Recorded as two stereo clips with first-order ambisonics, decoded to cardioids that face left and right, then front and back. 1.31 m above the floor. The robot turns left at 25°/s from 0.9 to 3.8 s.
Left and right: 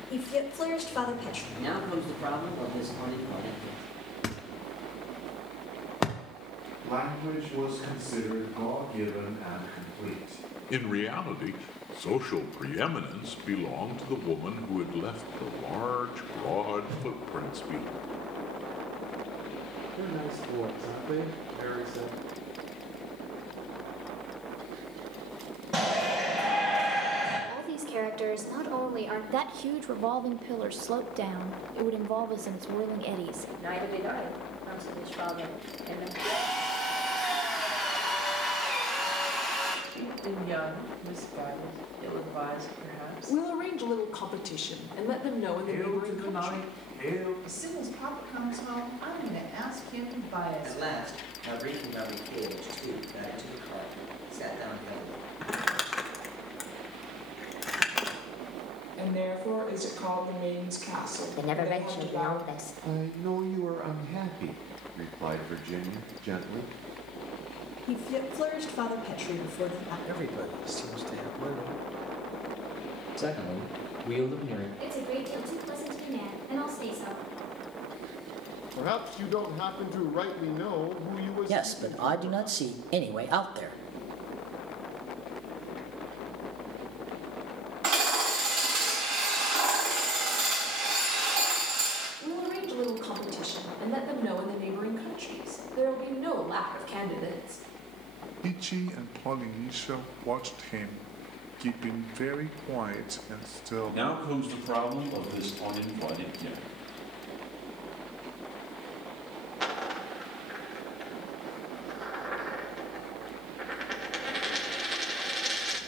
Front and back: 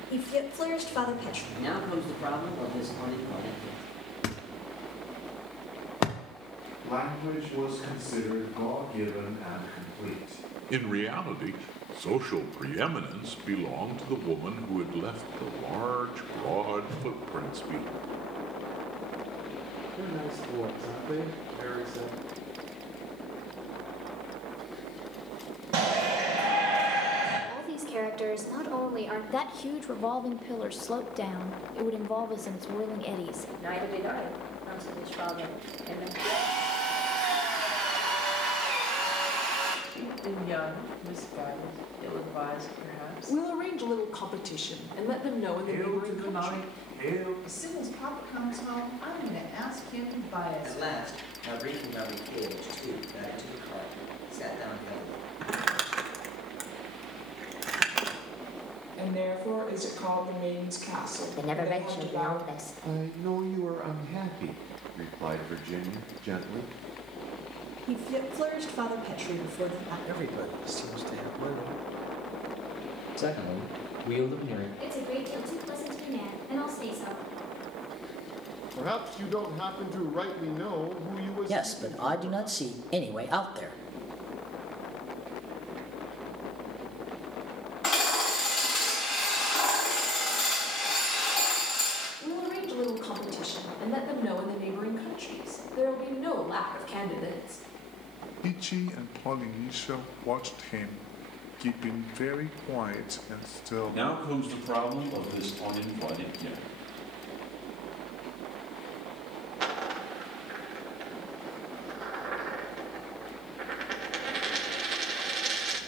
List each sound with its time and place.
0.1 s a woman speaking: 30° left, 2.0 m; by 1.4 s 15° left, 2.0 m
1.5 s a man speaking: 40° right, 3.5 m; by 3.8 s 95° right, 3.5 m
4.2 s a thud: 20° left, 0.8 m
6.8 s a man speaking: 75° right, 4.5 m
10.7 s a man speaking: 140° left, 0.6 m
16.9 s a whoosh: 115° right, 0.9 m
20.0 s a man speaking: 105° right, 1.1 m
25.7 s a shout: 155° right, 4.5 m
27.5 s a woman speaking: 115° right, 1.1 m
29.3 s a woman speaking: 70° right, 0.5 m
33.6 s a woman speaking: 95° right, 4.5 m
36.1 s a drill: 160° right, 5 m
39.9 s a woman speaking: 50° right, 2.5 m
43.3 s a woman speaking: 50° left, 0.8 m
45.6 s a man speaking: 160° right, 3 m
47.4 s a woman speaking: 80° right, 4 m
50.6 s a man speaking: 60° right, 3 m
55.4 s crumpling: 175° left, 0.6 m
59.0 s a woman speaking: 120° right, 2 m
61.4 s a woman speaking: 75° left, 1.0 m
62.8 s a man speaking: 130° right, 0.5 m
67.9 s a woman speaking: 130° left, 0.8 m
70.1 s a man speaking: 150° right, 1.0 m
73.2 s a man speaking: 5° left, 1.0 m
74.8 s a woman speaking: 80° right, 3.5 m
78.8 s a man speaking: 85° left, 0.6 m
81.5 s a man speaking: 100° right, 0.7 m
87.8 s hammering: 80° right, 3 m
92.2 s a woman speaking: 80° right, 3.5 m
98.4 s a man speaking: 40° right, 0.5 m
103.9 s a man speaking: 115° right, 2 m
109.6 s a dropped coin: 155° right, 0.8 m